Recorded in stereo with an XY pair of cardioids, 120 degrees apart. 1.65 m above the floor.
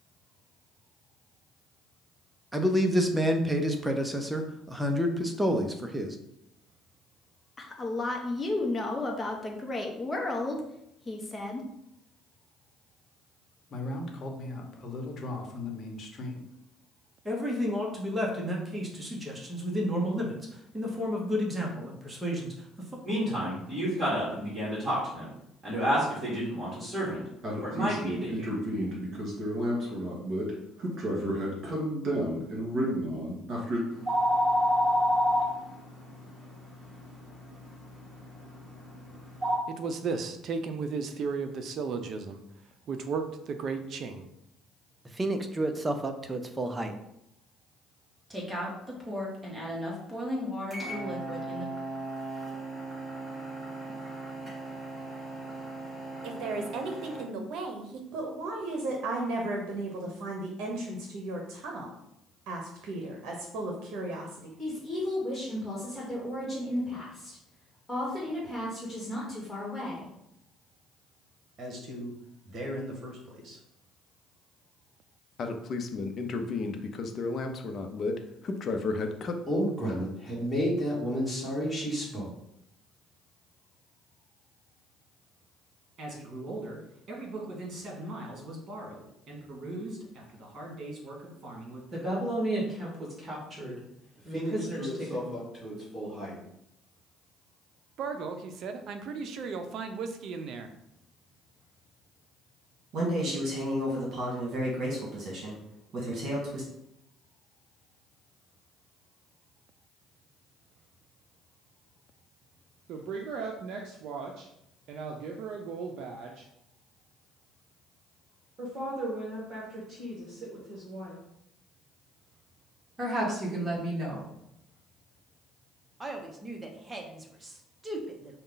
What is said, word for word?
I believe this man paid his predecessor a hundred pistoles for his. A lot you know about the great world, he said. My round called me up a little draw from the main stream. Everything ought to be left in that case to suggestions within normal limits, in the form of good example and persuasions. Meantime, the youth got up and began to talk to them, and to ask if they didn't want a servant, or it might be that you intervened because their lamps were not lit. Hoopdriver had cut them down and ridden on after. It was this, taken with his theory of the syllogism, which worked the great chain. The phoenix drew itself up to its full height. Take out the pork and add enough boiling water to the liquid in the... If there is anything in the way, he... But why is it I never have been able to find the entrance to your tunnel? Asked Peter, as full of curiosity. These evil wish impulses have their origin in the past, often in a past which is not too far away. As to there in the first place. Had a policeman intervened because their lamps were not lit, Hoopdriver had cut... Old Gremlin had made that woman sorry she spoke. As he grew older, every book within seven miles was borrowed and perused after the hard day's work of farming with... The Babylonian camp was captured. The phoenix drew itself up to its full height. Bargle, he said, I'm pretty sure you'll find whiskey in there. One day she was hanging over the pond in a very graceful position, with her tail twisted. So bring her up next watch, and I'll give her a gold badge. Her father went up after tea to sit with his wife. Perhaps you can let me know. I always knew that hens were stupid little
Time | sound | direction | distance
2.5 | a man speaking | 10° right | 0.6 m
7.6 | a woman speaking | 15° left | 0.9 m
13.7 | a man speaking | 40° left | 1.1 m
17.2 | a man speaking | 15° right | 1.1 m
23.1 | a man speaking | 25° right | 2.0 m
27.4 | a man speaking | 50° right | 2.5 m
33.9 | a phone ringing | 25° right | 2.0 m
39.7 | a man speaking | 55° right | 0.5 m
45.0 | a man speaking | 20° right | 0.5 m
48.3 | a woman speaking | 15° right | 1.3 m
50.7 | a microwave | 10° right | 1.2 m
56.2 | a woman speaking | 70° right | 0.8 m
58.1 | a woman speaking | 70° right | 0.8 m
64.6 | a woman speaking | 10° left | 1.4 m
71.6 | a man speaking | 45° right | 1.5 m
75.4 | a man speaking | 45° left | 0.6 m
79.5 | a man speaking | straight ahead | 1.5 m
86.0 | a man speaking | 50° right | 1.9 m
91.9 | a woman speaking | 30° right | 1.7 m
94.2 | a man speaking | 10° right | 2 m
98.0 | a man speaking | 60° right | 0.6 m
102.9 | a man speaking | 55° right | 1.5 m
112.9 | a woman speaking | 70° right | 0.5 m
118.6 | a woman speaking | 40° right | 1.4 m
123.0 | a woman speaking | 25° right | 1.7 m
126.0 | a woman speaking | 20° right | 0.9 m